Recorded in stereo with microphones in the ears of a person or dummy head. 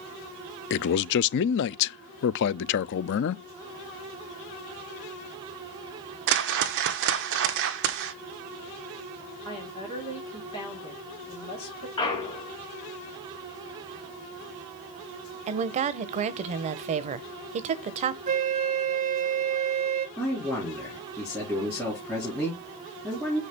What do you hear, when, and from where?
0.7 s a man speaking: 60° left (ahead or behind), 0.6 m
6.3 s a whoosh: 60° right (ahead or behind), 1.1 m
9.4 s a woman speaking: 25° left (ahead or behind), 3.5 m
12.0 s a clunk: 20° left (ahead or behind), 1.2 m
15.5 s a woman speaking: 35° right (ahead or behind), 0.7 m
18.3 s a flute: 40° right (ahead or behind), 1.0 m
20.2 s a man speaking: 5° left (ahead or behind), 4.5 m